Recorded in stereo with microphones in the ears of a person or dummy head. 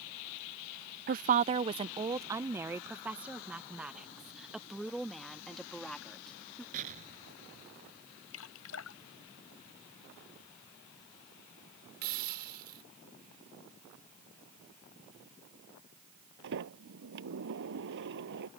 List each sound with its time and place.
1.1 s a woman speaking: 40° right (ahead or behind); by 6.6 s 5° left (ahead or behind)
6.7 s an explosion: 40° right (ahead or behind)
8.3 s dripping: 75° left (ahead or behind)
12.0 s a hiss: 50° right (ahead or behind)
16.4 s a sliding door: 70° right (ahead or behind)